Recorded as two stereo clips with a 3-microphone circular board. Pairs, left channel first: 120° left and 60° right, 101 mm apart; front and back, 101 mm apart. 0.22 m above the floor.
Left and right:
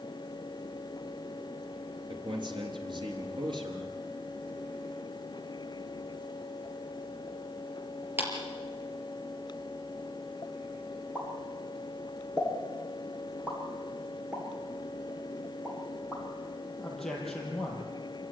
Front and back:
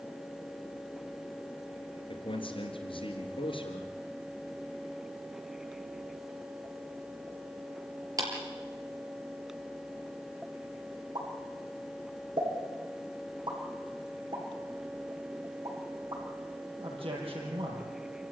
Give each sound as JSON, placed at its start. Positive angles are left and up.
{"t": 2.1, "sound": "a man speaking", "azimuth_deg": -25, "distance_m": 3.5}
{"t": 8.2, "sound": "a clap", "azimuth_deg": -130, "distance_m": 4.5}
{"t": 11.2, "sound": "a pop", "azimuth_deg": -140, "distance_m": 8.0}
{"t": 16.8, "sound": "a man speaking", "azimuth_deg": -155, "distance_m": 6.5}